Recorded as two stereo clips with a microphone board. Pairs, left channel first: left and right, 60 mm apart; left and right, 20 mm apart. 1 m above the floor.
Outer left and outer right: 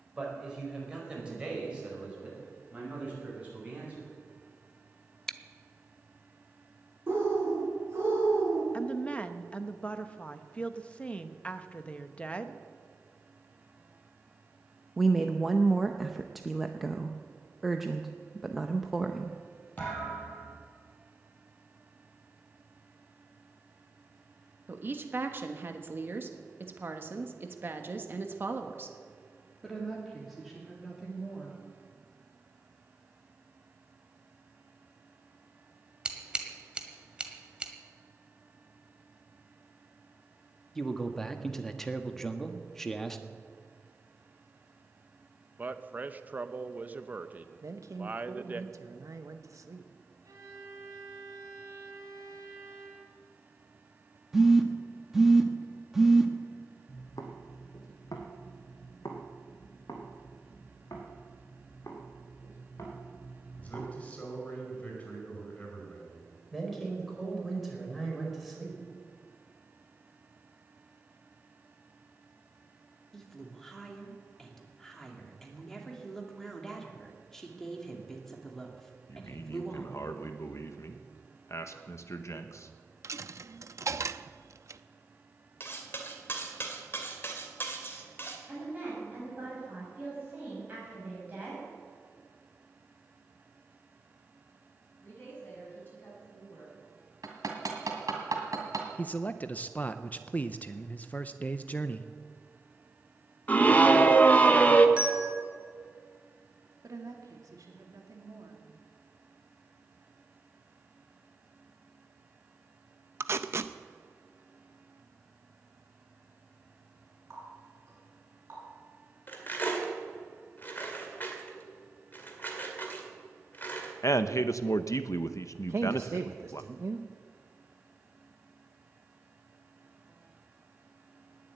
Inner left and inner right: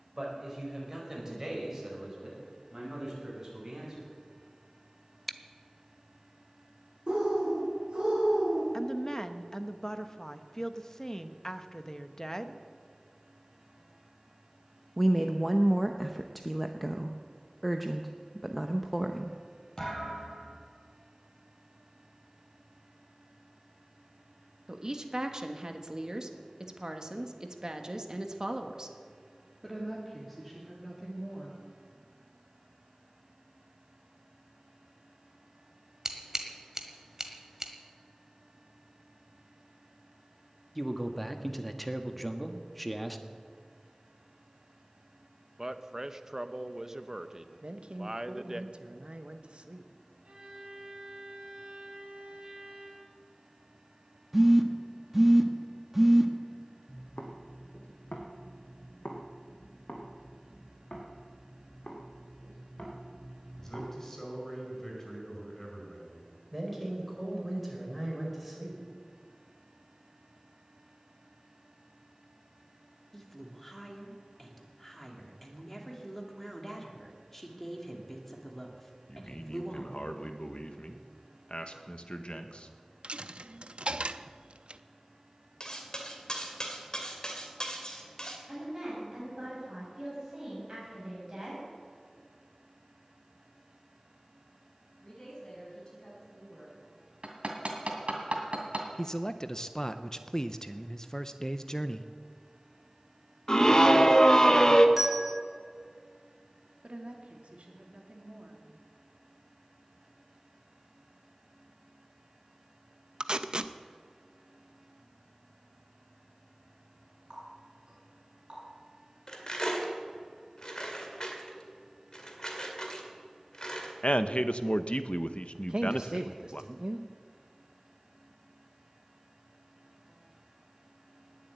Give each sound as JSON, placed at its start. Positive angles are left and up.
{"t": 0.1, "sound": "a man speaking", "side_deg": -10, "distance_m": 4.5}
{"t": 5.3, "sound": "chewing", "side_deg": 10, "distance_m": 0.6}
{"t": 7.1, "sound": "a bird", "side_deg": -40, "distance_m": 7.0}
{"t": 8.7, "sound": "a woman speaking", "side_deg": 20, "distance_m": 0.9}
{"t": 15.0, "sound": "a woman speaking", "side_deg": -5, "distance_m": 0.7}
{"t": 19.8, "sound": "a thud", "side_deg": 25, "distance_m": 5.5}
{"t": 24.7, "sound": "a woman speaking", "side_deg": -40, "distance_m": 1.3}
{"t": 29.6, "sound": "a woman speaking", "side_deg": 0, "distance_m": 2.5}
{"t": 36.0, "sound": "scissors", "side_deg": -15, "distance_m": 1.6}
{"t": 40.8, "sound": "a man speaking", "side_deg": 10, "distance_m": 1.2}
{"t": 45.6, "sound": "a man speaking", "side_deg": -30, "distance_m": 0.8}
{"t": 47.6, "sound": "a man speaking", "side_deg": -65, "distance_m": 1.2}
{"t": 50.2, "sound": "a violin", "side_deg": -60, "distance_m": 4.5}
{"t": 54.3, "sound": "a phone buzzing", "side_deg": -5, "distance_m": 1.1}
{"t": 56.9, "sound": "footsteps", "side_deg": 70, "distance_m": 2.5}
{"t": 63.6, "sound": "a man speaking", "side_deg": 25, "distance_m": 4.5}
{"t": 66.5, "sound": "a man speaking", "side_deg": 0, "distance_m": 4.5}
{"t": 73.1, "sound": "a woman speaking", "side_deg": 5, "distance_m": 2.5}
{"t": 79.1, "sound": "a man speaking", "side_deg": 55, "distance_m": 1.1}
{"t": 83.0, "sound": "a dropped coin", "side_deg": -55, "distance_m": 0.5}
{"t": 85.6, "sound": "cutlery clinking", "side_deg": 40, "distance_m": 2.0}
{"t": 88.5, "sound": "a woman speaking", "side_deg": -30, "distance_m": 6.0}
{"t": 95.0, "sound": "a woman speaking", "side_deg": 30, "distance_m": 7.5}
{"t": 97.2, "sound": "hammering", "side_deg": -75, "distance_m": 2.5}
{"t": 99.0, "sound": "a man speaking", "side_deg": 30, "distance_m": 0.6}
{"t": 103.5, "sound": "a scream", "side_deg": 25, "distance_m": 1.3}
{"t": 105.0, "sound": "a bell", "side_deg": -20, "distance_m": 3.5}
{"t": 106.8, "sound": "a woman speaking", "side_deg": -75, "distance_m": 2.5}
{"t": 113.2, "sound": "tape being pulled", "side_deg": -45, "distance_m": 0.6}
{"t": 117.3, "sound": "a running tap", "side_deg": -45, "distance_m": 7.5}
{"t": 119.3, "sound": "cutlery clinking", "side_deg": 30, "distance_m": 2.0}
{"t": 124.0, "sound": "a man speaking", "side_deg": 60, "distance_m": 0.7}
{"t": 125.6, "sound": "a man speaking", "side_deg": -50, "distance_m": 0.6}